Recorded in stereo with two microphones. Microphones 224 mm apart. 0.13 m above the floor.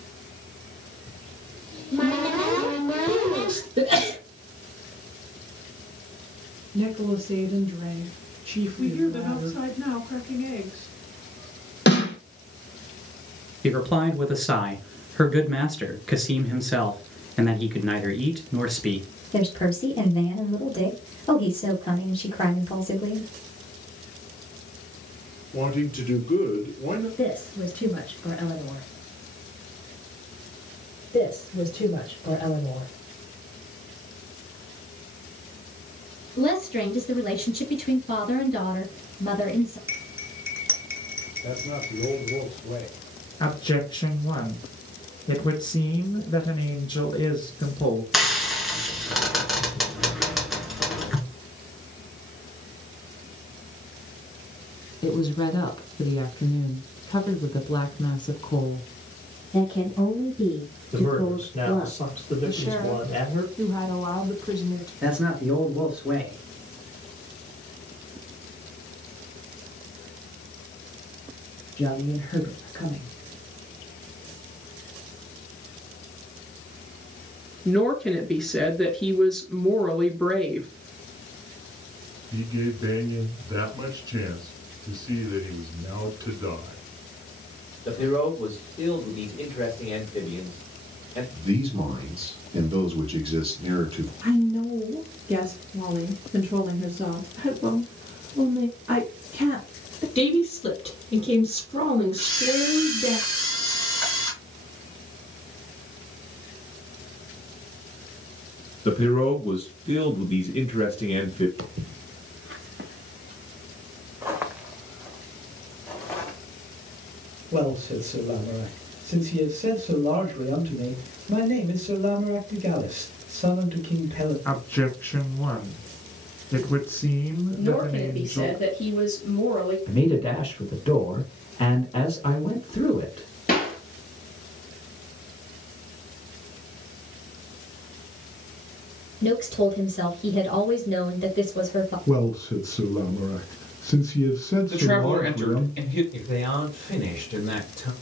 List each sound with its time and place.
1.1 s a cupboard door: 5° left (ahead or behind), 1.6 m
3.8 s a sneeze: 25° right (ahead or behind), 2 m
6.7 s a woman speaking: 25° right (ahead or behind), 1.5 m
8.8 s a woman speaking: 5° left (ahead or behind), 3 m
11.9 s a snare drum: 50° left (ahead or behind), 1.2 m
13.6 s a man speaking: centre (ahead or behind), 1.4 m
19.3 s a woman speaking: 25° left (ahead or behind), 2.5 m
25.5 s a man speaking: 40° left (ahead or behind), 1.9 m
27.2 s a woman speaking: 10° left (ahead or behind), 2 m
31.1 s a woman speaking: 45° left (ahead or behind), 4 m
36.4 s a woman speaking: 45° left (ahead or behind), 2 m
39.9 s cutlery clinking: 10° right (ahead or behind), 1.1 m
41.4 s a man speaking: 50° left (ahead or behind), 3 m
43.4 s a man speaking: 20° left (ahead or behind), 1.5 m
48.1 s frying: centre (ahead or behind), 1.4 m
55.0 s a woman speaking: 20° left (ahead or behind), 1.1 m
59.5 s a woman speaking: 15° left (ahead or behind), 3 m
60.9 s a man speaking: 35° left (ahead or behind), 3.5 m
62.4 s a woman speaking: 20° left (ahead or behind), 1.0 m
65.0 s a man speaking: 5° right (ahead or behind), 2.0 m
71.8 s a man speaking: 15° left (ahead or behind), 1.6 m
77.7 s a woman speaking: centre (ahead or behind), 1.7 m
82.3 s a man speaking: 20° right (ahead or behind), 1.7 m
87.8 s a man speaking: 30° left (ahead or behind), 3.5 m
91.3 s a man speaking: 25° right (ahead or behind), 2 m
94.2 s a woman speaking: 10° right (ahead or behind), 2.5 m
100.2 s a woman speaking: 25° left (ahead or behind), 2 m
102.2 s a camera shutter: 15° left (ahead or behind), 4 m
108.8 s a man speaking: 30° left (ahead or behind), 1.4 m
111.6 s footsteps: 85° right, 1.0 m; by 116.4 s 10° left (ahead or behind), 2 m
117.5 s a man speaking: 35° right (ahead or behind), 2.5 m
124.5 s a man speaking: 10° left (ahead or behind), 1.1 m
127.6 s a woman speaking: 35° left (ahead or behind), 2.5 m
129.9 s a man speaking: 25° left (ahead or behind), 1.8 m
133.5 s a clap: 40° left (ahead or behind), 2.5 m
139.2 s a woman speaking: 55° left (ahead or behind), 2.5 m
142.1 s a man speaking: 15° left (ahead or behind), 1.1 m
144.7 s a man speaking: 50° left (ahead or behind), 3 m
146.1 s a man speaking: 45° left (ahead or behind), 3.5 m